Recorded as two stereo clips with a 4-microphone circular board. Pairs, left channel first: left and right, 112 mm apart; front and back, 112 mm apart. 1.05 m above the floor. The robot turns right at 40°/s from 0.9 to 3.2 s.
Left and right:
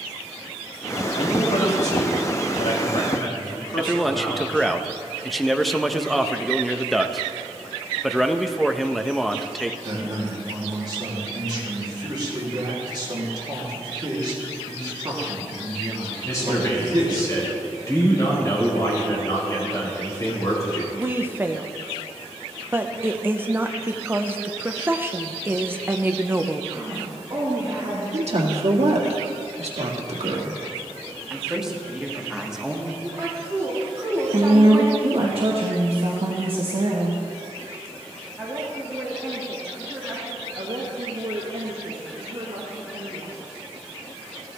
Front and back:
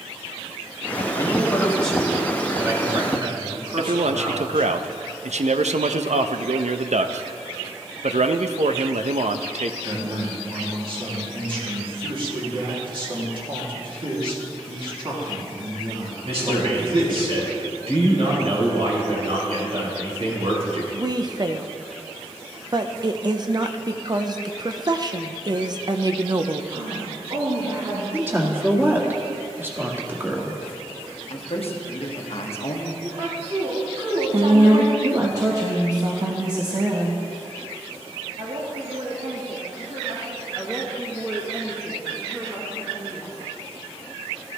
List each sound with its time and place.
1.1 s a man speaking: 55° left, 2.5 m; by 4.7 s 135° left, 2.5 m
3.8 s a man speaking: straight behind, 0.6 m
9.8 s a man speaking: 140° right, 2.5 m
16.2 s a man speaking: 150° left, 4 m
20.9 s a woman speaking: 155° right, 0.7 m
26.7 s a woman speaking: 145° right, 1.9 m
28.1 s a woman speaking: 110° right, 1.8 m
31.3 s a man speaking: 5° right, 1.4 m
33.0 s a woman speaking: 155° right, 2.5 m
34.3 s a woman speaking: 125° right, 1.2 m
38.4 s a woman speaking: 170° right, 1.9 m
40.5 s a woman speaking: 110° right, 1.7 m